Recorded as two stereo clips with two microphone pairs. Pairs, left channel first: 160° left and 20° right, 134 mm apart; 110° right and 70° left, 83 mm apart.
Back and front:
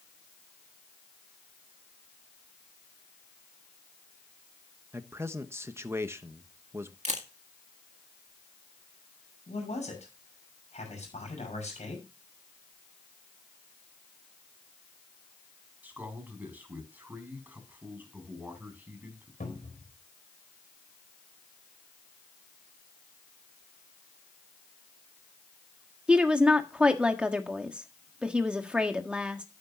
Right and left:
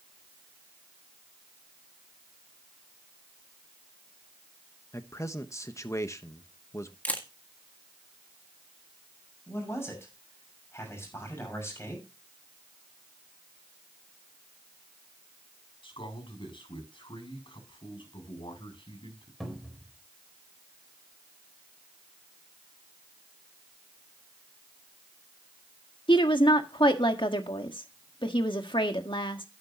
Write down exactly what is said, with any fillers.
My present situation was... What was it? Have they spotted our escape? Scald this with three cupfuls of water heated to... Peter was not quite like other boys, but he was afraid at last.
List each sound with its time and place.
4.9 s a man speaking: 80° right, 1.0 m
7.0 s a camera shutter: 40° right, 1.8 m
9.5 s a man speaking: 170° right, 6.5 m
15.8 s a man speaking: 95° right, 7 m
19.4 s a cupboard door: 160° left, 4 m
26.1 s a woman speaking: 100° right, 1.6 m